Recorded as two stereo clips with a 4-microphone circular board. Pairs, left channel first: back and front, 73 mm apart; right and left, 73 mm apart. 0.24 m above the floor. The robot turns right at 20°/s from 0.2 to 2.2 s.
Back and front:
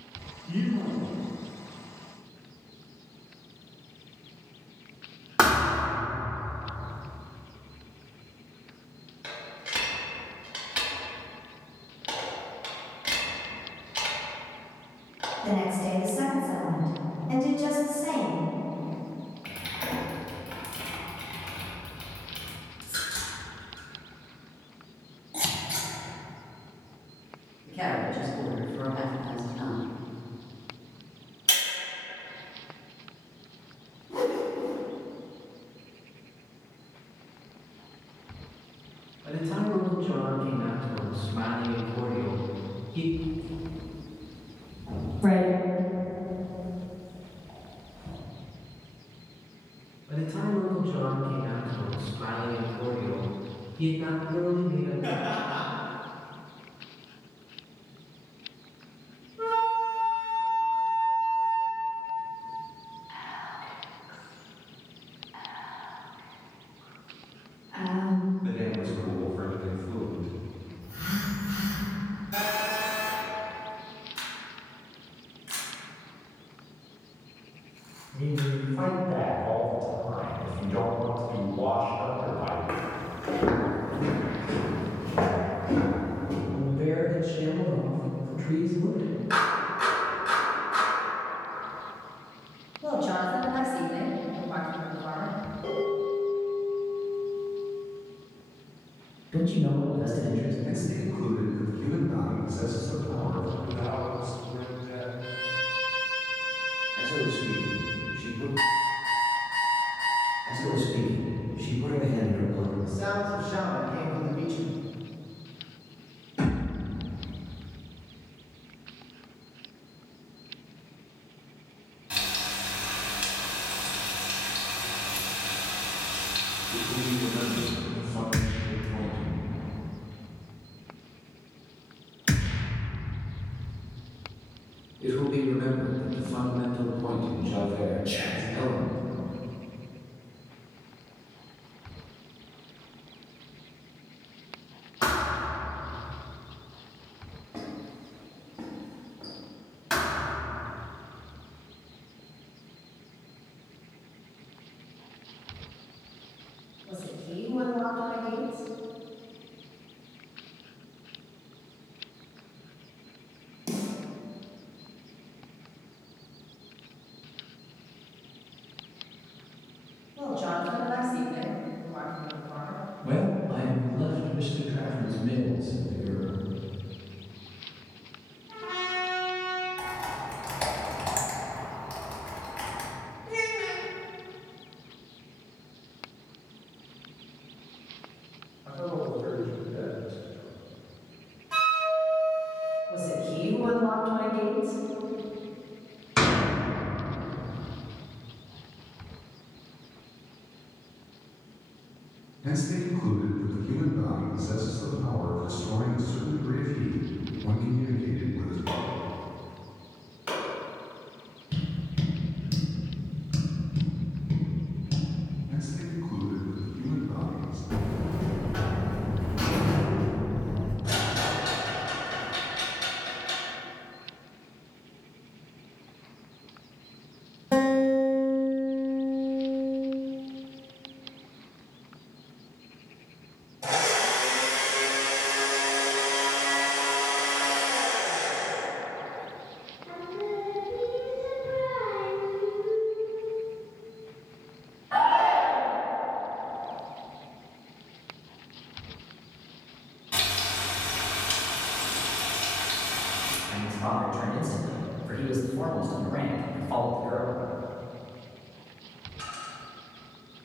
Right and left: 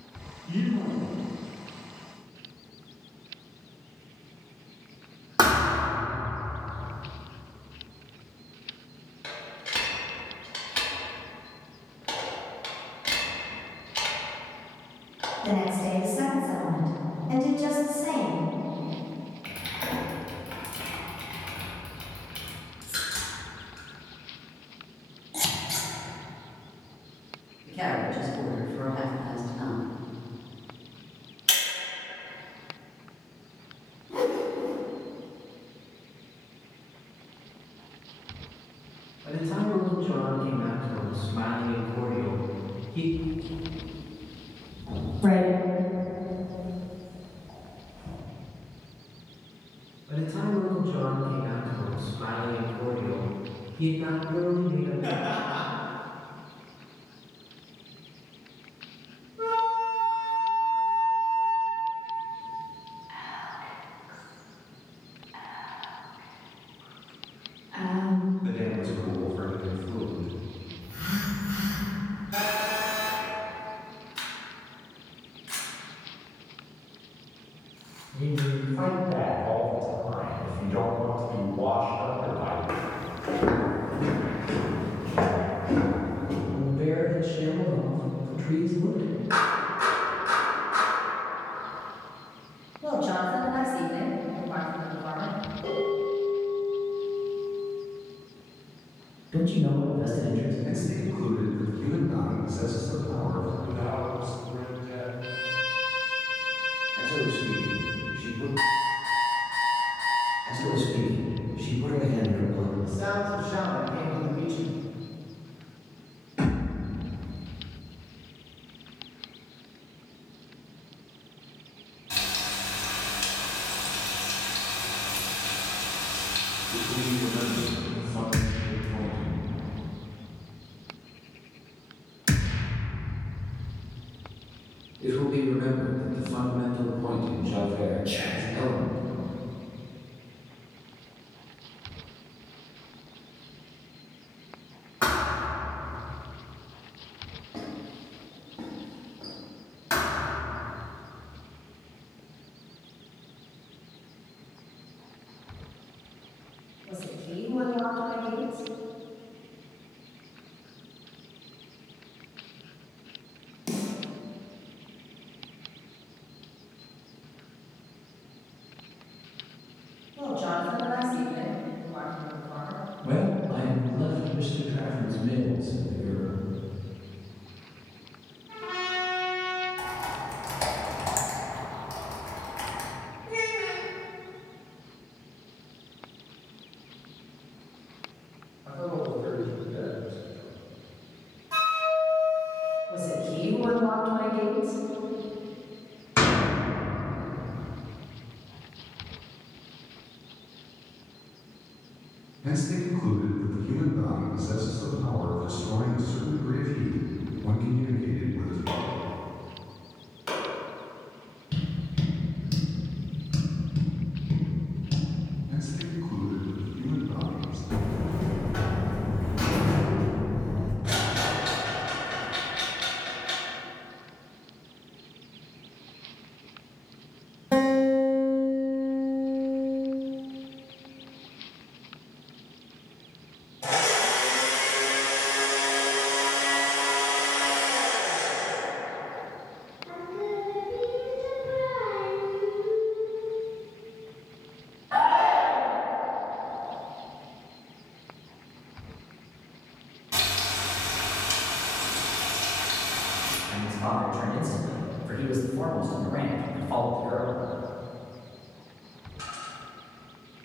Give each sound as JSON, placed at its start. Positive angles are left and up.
{"t": 0.5, "sound": "a man speaking", "azimuth_deg": -25, "distance_m": 1.1}
{"t": 5.4, "sound": "a thud", "azimuth_deg": 80, "distance_m": 1.0}
{"t": 9.2, "sound": "a dropped coin", "azimuth_deg": -45, "distance_m": 0.6}
{"t": 15.4, "sound": "a woman speaking", "azimuth_deg": 135, "distance_m": 1.6}
{"t": 19.4, "sound": "typing on a keyboard", "azimuth_deg": 50, "distance_m": 0.5}
{"t": 22.8, "sound": "a crack", "azimuth_deg": 175, "distance_m": 1.1}
{"t": 25.3, "sound": "scissors", "azimuth_deg": -5, "distance_m": 0.5}
{"t": 27.7, "sound": "a woman speaking", "azimuth_deg": -170, "distance_m": 1.0}
{"t": 31.5, "sound": "breaking glass", "azimuth_deg": -175, "distance_m": 1.5}
{"t": 34.1, "sound": "a whoosh", "azimuth_deg": -160, "distance_m": 0.6}
{"t": 39.2, "sound": "a man speaking", "azimuth_deg": -55, "distance_m": 1.7}
{"t": 43.1, "sound": "writing", "azimuth_deg": 90, "distance_m": 1.5}
{"t": 50.1, "sound": "a man speaking", "azimuth_deg": 65, "distance_m": 1.4}
{"t": 55.0, "sound": "laughter", "azimuth_deg": -135, "distance_m": 1.6}
{"t": 59.4, "sound": "a flute", "azimuth_deg": 60, "distance_m": 0.5}
{"t": 63.1, "sound": "whispering", "azimuth_deg": 150, "distance_m": 1.4}
{"t": 68.4, "sound": "a man speaking", "azimuth_deg": 10, "distance_m": 0.9}
{"t": 70.8, "sound": "a phone buzzing", "azimuth_deg": -155, "distance_m": 1.4}
{"t": 72.3, "sound": "a phone buzzing", "azimuth_deg": -145, "distance_m": 1.6}
{"t": 74.2, "sound": "a camera shutter", "azimuth_deg": -10, "distance_m": 1.1}
{"t": 78.1, "sound": "a man speaking", "azimuth_deg": -115, "distance_m": 1.1}
{"t": 82.7, "sound": "footsteps", "azimuth_deg": -115, "distance_m": 0.7}
{"t": 86.5, "sound": "a woman speaking", "azimuth_deg": -145, "distance_m": 1.8}
{"t": 89.3, "sound": "a clap", "azimuth_deg": 100, "distance_m": 1.3}
{"t": 92.8, "sound": "a woman speaking", "azimuth_deg": 80, "distance_m": 1.0}
{"t": 95.6, "sound": "a bell", "azimuth_deg": -140, "distance_m": 1.3}
{"t": 99.3, "sound": "a man speaking", "azimuth_deg": 125, "distance_m": 1.6}
{"t": 100.6, "sound": "a man speaking", "azimuth_deg": -160, "distance_m": 1.6}
{"t": 103.6, "sound": "a man speaking", "azimuth_deg": 150, "distance_m": 1.3}
{"t": 105.2, "sound": "a violin", "azimuth_deg": 135, "distance_m": 0.6}
{"t": 107.0, "sound": "a man speaking", "azimuth_deg": 115, "distance_m": 1.0}
{"t": 108.6, "sound": "an alarm clock", "azimuth_deg": -135, "distance_m": 1.1}
{"t": 110.5, "sound": "a man speaking", "azimuth_deg": -165, "distance_m": 1.4}
{"t": 112.8, "sound": "a man speaking", "azimuth_deg": 125, "distance_m": 1.6}
{"t": 116.4, "sound": "a thud", "azimuth_deg": 160, "distance_m": 1.9}
{"t": 122.1, "sound": "frying", "azimuth_deg": -60, "distance_m": 0.6}
{"t": 126.7, "sound": "a man speaking", "azimuth_deg": -125, "distance_m": 1.5}
{"t": 128.3, "sound": "a gunshot", "azimuth_deg": 110, "distance_m": 0.6}
{"t": 135.0, "sound": "a man speaking", "azimuth_deg": 130, "distance_m": 1.6}
{"t": 138.1, "sound": "whispering", "azimuth_deg": 125, "distance_m": 1.0}
{"t": 145.0, "sound": "a thud", "azimuth_deg": -155, "distance_m": 1.6}
{"t": 147.5, "sound": "a squeak", "azimuth_deg": 60, "distance_m": 1.0}
{"t": 149.9, "sound": "a thud", "azimuth_deg": -100, "distance_m": 0.6}
{"t": 156.9, "sound": "a woman speaking", "azimuth_deg": -170, "distance_m": 1.9}
{"t": 163.7, "sound": "a snare drum", "azimuth_deg": 0, "distance_m": 0.5}
{"t": 170.2, "sound": "a woman speaking", "azimuth_deg": 70, "distance_m": 1.1}
{"t": 173.0, "sound": "a man speaking", "azimuth_deg": 80, "distance_m": 1.7}
{"t": 178.5, "sound": "a trumpet", "azimuth_deg": 165, "distance_m": 1.9}
{"t": 179.8, "sound": "typing on a keyboard", "azimuth_deg": -115, "distance_m": 0.6}
{"t": 183.3, "sound": "a child speaking", "azimuth_deg": -75, "distance_m": 0.5}
{"t": 188.7, "sound": "a man speaking", "azimuth_deg": 80, "distance_m": 1.2}
{"t": 191.5, "sound": "a flute", "azimuth_deg": 75, "distance_m": 0.5}
{"t": 192.9, "sound": "a woman speaking", "azimuth_deg": -145, "distance_m": 1.2}
{"t": 196.2, "sound": "a gunshot", "azimuth_deg": -105, "distance_m": 1.0}
{"t": 202.4, "sound": "a man speaking", "azimuth_deg": 170, "distance_m": 1.8}
{"t": 208.7, "sound": "chopping", "azimuth_deg": 10, "distance_m": 1.6}
{"t": 211.5, "sound": "tapping", "azimuth_deg": -30, "distance_m": 1.1}
{"t": 215.5, "sound": "a man speaking", "azimuth_deg": 70, "distance_m": 1.8}
{"t": 217.7, "sound": "a buzzer", "azimuth_deg": -40, "distance_m": 1.5}
{"t": 220.8, "sound": "a rattle", "azimuth_deg": 165, "distance_m": 0.9}
{"t": 227.5, "sound": "a guitar", "azimuth_deg": 45, "distance_m": 0.6}
{"t": 233.6, "sound": "a blender", "azimuth_deg": -40, "distance_m": 1.0}
{"t": 239.8, "sound": "singing", "azimuth_deg": -155, "distance_m": 2.0}
{"t": 244.9, "sound": "a shout", "azimuth_deg": 130, "distance_m": 1.8}
{"t": 250.1, "sound": "frying", "azimuth_deg": 120, "distance_m": 0.6}
{"t": 253.5, "sound": "a man speaking", "azimuth_deg": 120, "distance_m": 1.3}
{"t": 259.2, "sound": "a dropped coin", "azimuth_deg": 115, "distance_m": 1.3}